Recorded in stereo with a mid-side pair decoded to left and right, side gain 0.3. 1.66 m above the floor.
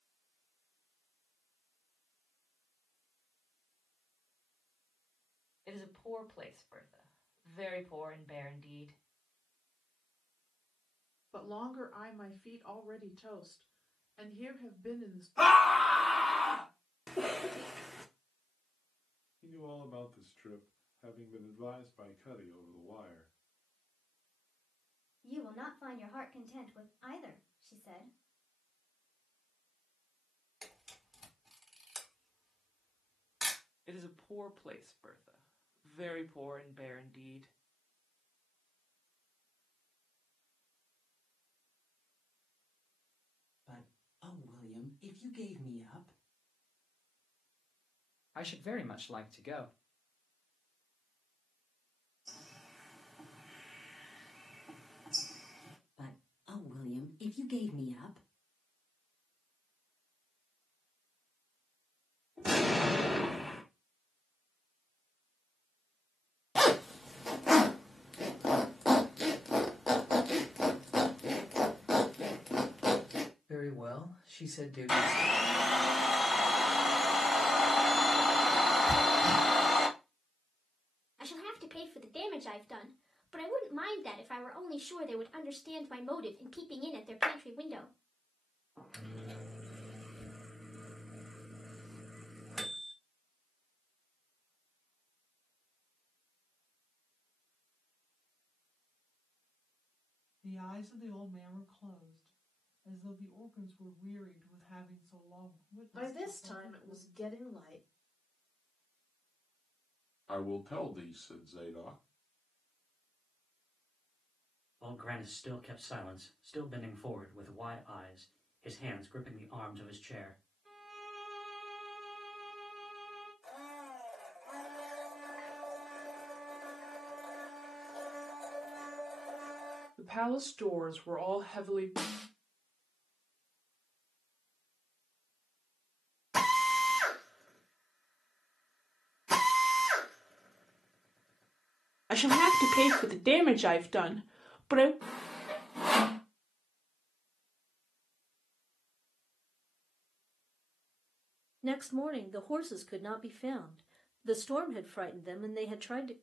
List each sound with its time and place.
5.7 s a woman speaking: 25° left, 1.7 m
11.3 s a woman speaking: 35° left, 1.6 m
15.4 s a scream: 30° left, 1.5 m
17.1 s a cough: 15° left, 0.8 m
19.4 s a man speaking: 55° left, 0.8 m
25.2 s a woman speaking: 55° left, 1.2 m
30.6 s a camera shutter: 20° right, 1.3 m
33.9 s a woman speaking: 10° left, 0.7 m
43.7 s a woman speaking: 50° left, 1.2 m
48.4 s a man speaking: 65° left, 0.6 m
52.3 s a bird: 20° right, 1.3 m
56.0 s a woman speaking: 65° left, 0.9 m
62.4 s an explosion: 35° left, 1.6 m
66.5 s a zipper: 30° left, 0.7 m
73.5 s a man speaking: 45° left, 1.2 m
74.9 s a blender: 55° left, 1.2 m
78.9 s hammering: 20° left, 1.7 m
81.2 s a woman speaking: 5° right, 1.1 m
87.2 s a clap: 5° left, 1.5 m
88.8 s a microwave: 20° right, 0.6 m
100.4 s a woman speaking: 25° left, 1.7 m
106.0 s a woman speaking: 25° left, 1.5 m
110.3 s a man speaking: 35° left, 1.0 m
114.8 s a man speaking: 10° left, 1.5 m
120.7 s a violin: 25° right, 1.4 m
123.4 s a blender: 35° left, 1.4 m
130.0 s a woman speaking: 60° right, 0.6 m
132.0 s a snare drum: 25° left, 0.6 m
136.3 s a drill: 20° right, 1.4 m
142.1 s a woman speaking: 30° right, 0.6 m
145.0 s sawing: 15° left, 0.6 m
151.6 s a woman speaking: 30° right, 0.5 m